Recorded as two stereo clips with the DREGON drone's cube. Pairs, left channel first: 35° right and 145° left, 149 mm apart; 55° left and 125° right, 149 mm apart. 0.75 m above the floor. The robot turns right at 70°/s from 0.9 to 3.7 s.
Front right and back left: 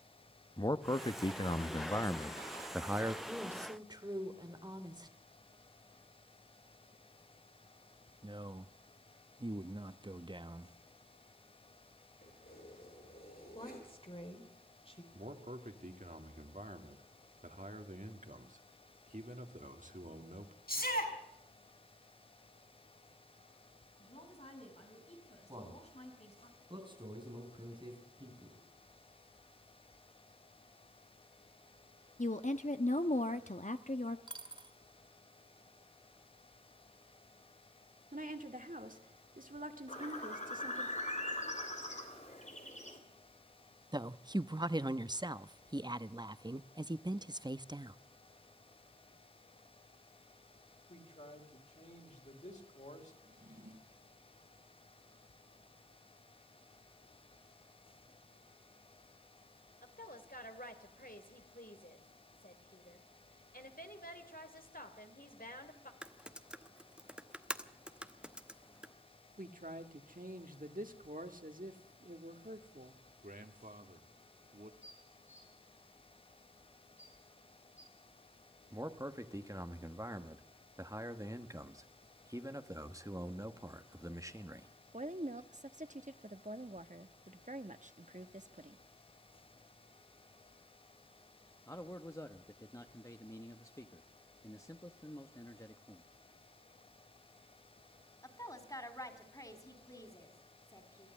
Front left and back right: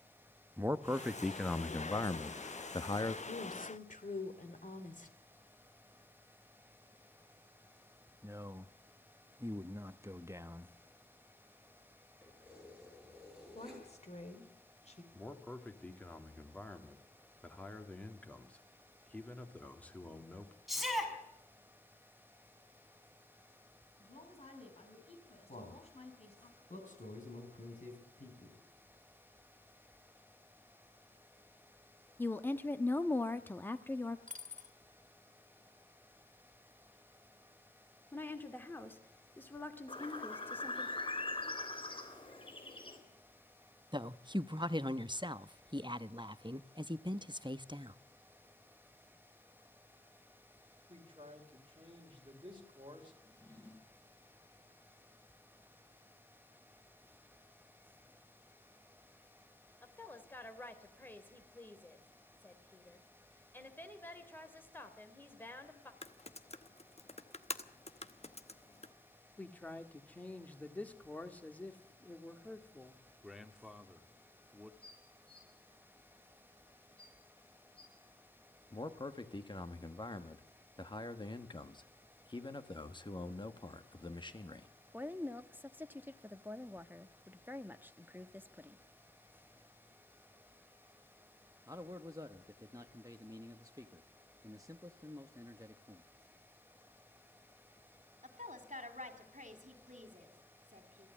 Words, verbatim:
More perfect economic environment, the higher... You are so true and honest. No, you would not go down. Quite straight. She... More perfect economic environment, the higher the incomes, even of those who own no... Shit! As long as I live, I will eat first and wash my face up. Blood stories among primitive people. You will enter it no more till after your... When I entered the house, this reluctance increased to something... So, you brought it on yourself, he added, laughing, as he bent his face down. We tried to change the discourse. A fella's got a right to pray as he pleases, said Peter. And if anybody tries to stop him, he's bound to fight. We tried to change the discourse as if it were hurtful. Grandfather, what? More perfect economic environment, the higher the incomes, even of those who own no part of the machinery. Boiling milk substituted for the boiling water would very much improve this pudding. Not a word was uttered that did not convey the meaning of the speaker in the simplest and most energetic form. A fella's got a right to pray as he pleases, said Peter.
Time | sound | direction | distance
0.6 | a man speaking | 65° right | 0.6 m
3.3 | a woman speaking | 55° left | 2.5 m
8.2 | a man speaking | straight behind | 0.6 m
12.2 | keys jangling | 40° right | 10 m
13.6 | a woman speaking | 15° left | 3 m
15.1 | a man speaking | 135° left | 1.9 m
20.7 | a shout | 35° right | 5.5 m
24.0 | a woman speaking | 10° left | 5 m
25.5 | a man speaking | 90° left | 5 m
32.2 | a woman speaking | 20° right | 0.9 m
34.3 | a dropped coin | 160° right | 2 m
38.1 | a woman speaking | 130° left | 2.5 m
39.9 | a bird | straight ahead | 3.5 m
43.9 | a woman speaking | 165° right | 0.5 m
50.9 | a man speaking | 70° right | 3 m
53.2 | a drawer | 125° left | 7.5 m
59.8 | a woman speaking | 20° right | 2.5 m
66.0 | typing on a keyboard | 65° left | 0.9 m
69.4 | a man speaking | 135° left | 1.5 m
73.2 | a man speaking | 150° left | 1.6 m
74.8 | dishes clattering | 5° left | 9 m
78.7 | a man speaking | 90° left | 1.3 m
84.9 | a woman speaking | 160° left | 0.9 m
91.7 | a man speaking | 80° right | 0.8 m
98.2 | a woman speaking | 100° right | 2.5 m